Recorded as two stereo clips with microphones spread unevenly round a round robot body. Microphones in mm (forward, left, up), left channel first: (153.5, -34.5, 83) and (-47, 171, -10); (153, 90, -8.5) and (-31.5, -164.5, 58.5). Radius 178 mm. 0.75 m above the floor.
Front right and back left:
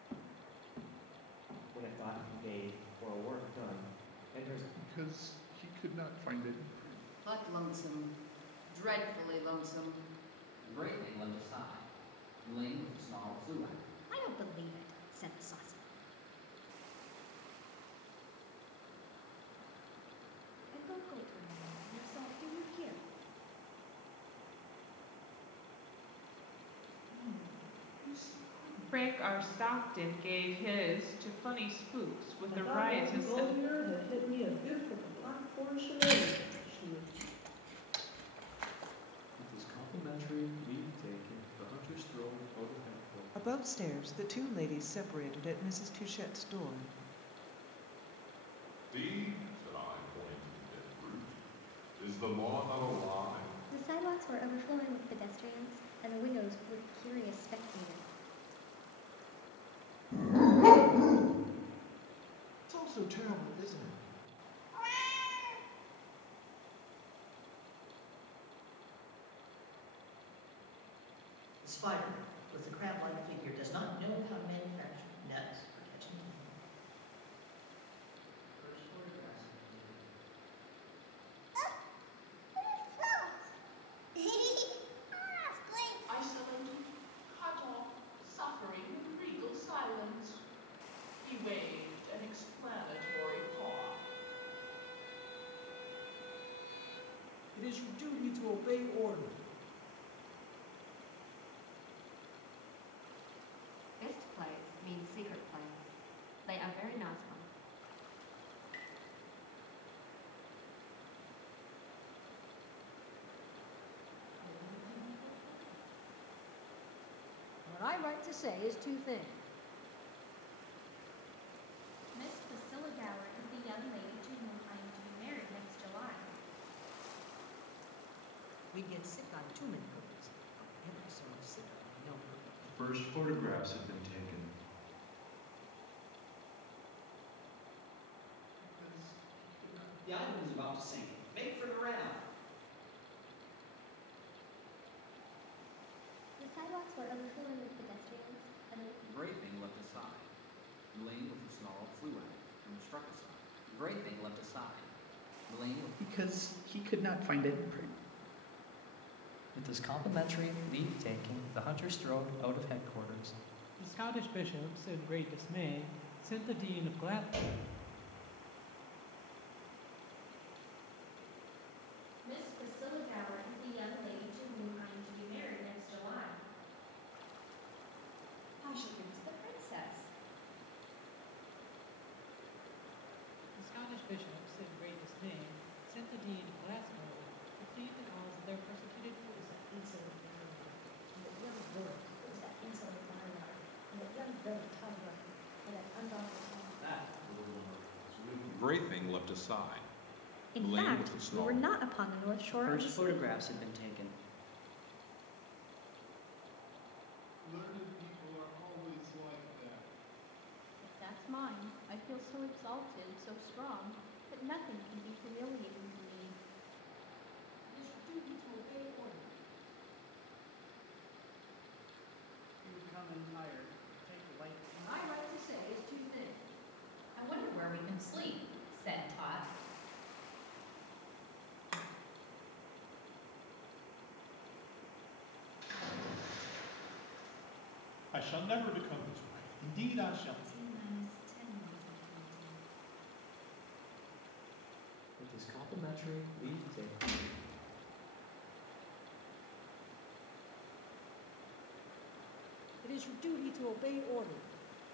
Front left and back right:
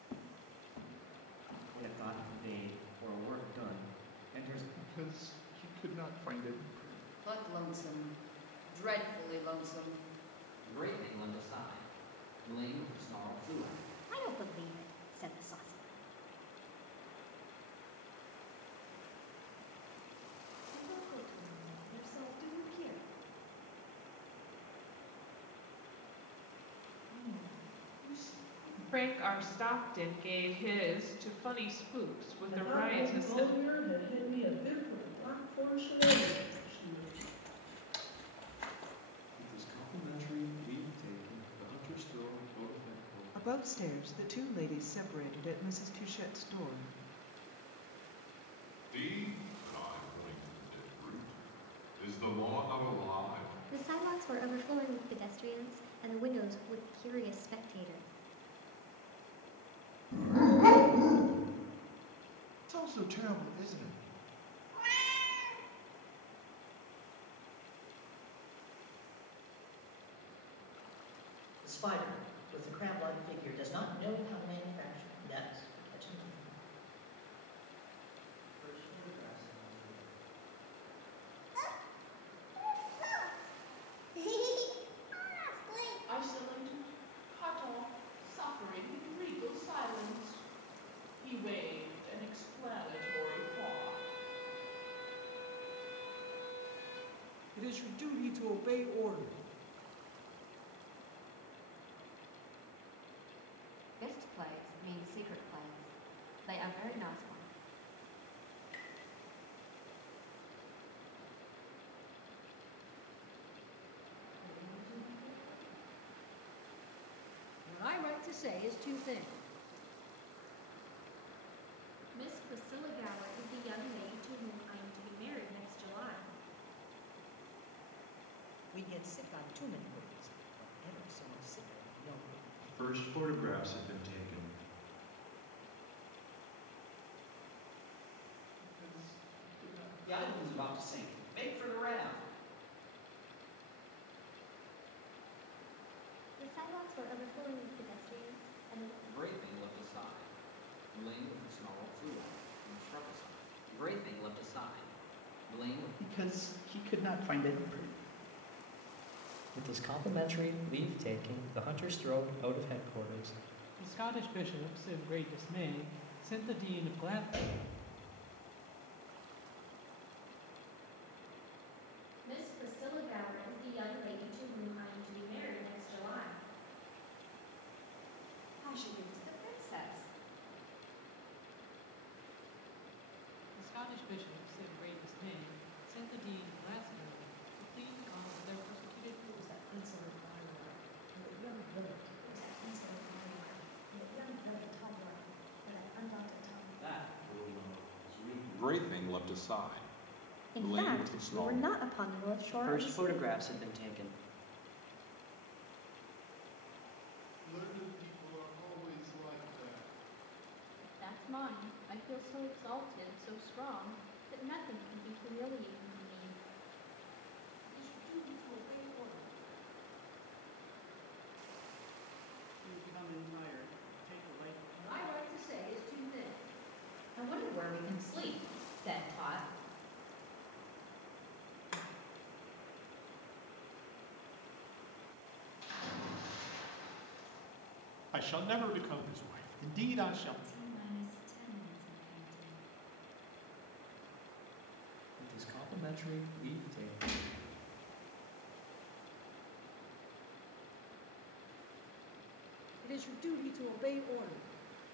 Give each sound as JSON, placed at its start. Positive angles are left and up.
{"t": 0.1, "sound": "footsteps", "azimuth_deg": 20, "distance_m": 0.7}
{"t": 1.7, "sound": "a man speaking", "azimuth_deg": -140, "distance_m": 0.8}
{"t": 4.8, "sound": "a man speaking", "azimuth_deg": 135, "distance_m": 0.5}
{"t": 7.2, "sound": "a woman speaking", "azimuth_deg": 105, "distance_m": 1.3}
{"t": 10.6, "sound": "a man speaking", "azimuth_deg": 70, "distance_m": 2.0}
{"t": 14.1, "sound": "a woman speaking", "azimuth_deg": 0, "distance_m": 0.7}
{"t": 20.7, "sound": "a woman speaking", "azimuth_deg": 55, "distance_m": 1.5}
{"t": 27.1, "sound": "a woman speaking", "azimuth_deg": 110, "distance_m": 2.5}
{"t": 28.9, "sound": "a woman speaking", "azimuth_deg": 110, "distance_m": 0.8}
{"t": 32.5, "sound": "a woman speaking", "azimuth_deg": 30, "distance_m": 3.0}
{"t": 36.0, "sound": "chewing", "azimuth_deg": 135, "distance_m": 0.7}
{"t": 39.4, "sound": "a man speaking", "azimuth_deg": 5, "distance_m": 1.4}
{"t": 43.4, "sound": "a woman speaking", "azimuth_deg": 55, "distance_m": 0.7}
{"t": 48.9, "sound": "a man speaking", "azimuth_deg": 65, "distance_m": 2.0}
{"t": 53.7, "sound": "a woman speaking", "azimuth_deg": -105, "distance_m": 0.5}
{"t": 60.1, "sound": "a dog barking", "azimuth_deg": 40, "distance_m": 2.5}
{"t": 62.7, "sound": "a man speaking", "azimuth_deg": -110, "distance_m": 0.7}
{"t": 64.7, "sound": "a cat meowing", "azimuth_deg": -105, "distance_m": 0.8}
{"t": 71.6, "sound": "a man speaking", "azimuth_deg": 125, "distance_m": 1.9}
{"t": 78.5, "sound": "a man speaking", "azimuth_deg": 135, "distance_m": 2.5}
{"t": 81.5, "sound": "a child speaking", "azimuth_deg": 140, "distance_m": 0.8}
{"t": 86.1, "sound": "a woman speaking", "azimuth_deg": 145, "distance_m": 2.5}
{"t": 92.9, "sound": "a violin", "azimuth_deg": 70, "distance_m": 1.8}
{"t": 97.6, "sound": "a man speaking", "azimuth_deg": -85, "distance_m": 0.8}
{"t": 104.0, "sound": "a woman speaking", "azimuth_deg": -35, "distance_m": 1.0}
{"t": 108.7, "sound": "tapping", "azimuth_deg": 60, "distance_m": 2.0}
{"t": 114.4, "sound": "a woman speaking", "azimuth_deg": 110, "distance_m": 1.3}
{"t": 117.7, "sound": "a woman speaking", "azimuth_deg": 50, "distance_m": 0.6}
{"t": 122.1, "sound": "a woman speaking", "azimuth_deg": -170, "distance_m": 1.0}
{"t": 128.7, "sound": "a man speaking", "azimuth_deg": -5, "distance_m": 0.8}
{"t": 132.6, "sound": "a man speaking", "azimuth_deg": 20, "distance_m": 1.6}
{"t": 138.6, "sound": "a man speaking", "azimuth_deg": 145, "distance_m": 2.0}
{"t": 140.1, "sound": "a man speaking", "azimuth_deg": 70, "distance_m": 3.5}
{"t": 146.4, "sound": "a woman speaking", "azimuth_deg": 130, "distance_m": 0.9}
{"t": 149.0, "sound": "a man speaking", "azimuth_deg": 95, "distance_m": 1.0}
{"t": 153.7, "sound": "a man speaking", "azimuth_deg": 70, "distance_m": 1.2}
{"t": 156.0, "sound": "a man speaking", "azimuth_deg": 105, "distance_m": 0.6}
{"t": 159.6, "sound": "a man speaking", "azimuth_deg": -50, "distance_m": 0.7}
{"t": 163.8, "sound": "a man speaking", "azimuth_deg": 85, "distance_m": 0.5}
{"t": 167.3, "sound": "a door slam", "azimuth_deg": 130, "distance_m": 2.5}
{"t": 172.2, "sound": "a woman speaking", "azimuth_deg": 85, "distance_m": 3.0}
{"t": 178.6, "sound": "a woman speaking", "azimuth_deg": 75, "distance_m": 1.9}
{"t": 183.6, "sound": "a man speaking", "azimuth_deg": 25, "distance_m": 1.0}
{"t": 189.3, "sound": "a woman speaking", "azimuth_deg": 165, "distance_m": 0.6}
{"t": 192.2, "sound": "a woman speaking", "azimuth_deg": 50, "distance_m": 3.0}
{"t": 196.8, "sound": "a man speaking", "azimuth_deg": 125, "distance_m": 1.5}
{"t": 198.5, "sound": "a man speaking", "azimuth_deg": 10, "distance_m": 0.6}
{"t": 200.6, "sound": "a woman speaking", "azimuth_deg": 0, "distance_m": 0.6}
{"t": 202.5, "sound": "a man speaking", "azimuth_deg": 0, "distance_m": 0.7}
{"t": 207.4, "sound": "a man speaking", "azimuth_deg": 75, "distance_m": 2.0}
{"t": 210.8, "sound": "a woman speaking", "azimuth_deg": 110, "distance_m": 0.9}
{"t": 217.7, "sound": "a man speaking", "azimuth_deg": 35, "distance_m": 2.5}
{"t": 222.6, "sound": "a man speaking", "azimuth_deg": -175, "distance_m": 0.8}
{"t": 224.7, "sound": "a woman speaking", "azimuth_deg": 110, "distance_m": 1.3}
{"t": 227.2, "sound": "a woman speaking", "azimuth_deg": 145, "distance_m": 2.5}
{"t": 231.7, "sound": "chopping", "azimuth_deg": 115, "distance_m": 1.0}
{"t": 235.6, "sound": "a splash", "azimuth_deg": 80, "distance_m": 2.0}
{"t": 238.1, "sound": "a man speaking", "azimuth_deg": -125, "distance_m": 0.7}
{"t": 240.4, "sound": "a woman speaking", "azimuth_deg": 85, "distance_m": 1.6}
{"t": 245.2, "sound": "a man speaking", "azimuth_deg": -160, "distance_m": 0.8}
{"t": 247.0, "sound": "a gunshot", "azimuth_deg": 135, "distance_m": 1.2}
{"t": 252.8, "sound": "a man speaking", "azimuth_deg": 35, "distance_m": 0.6}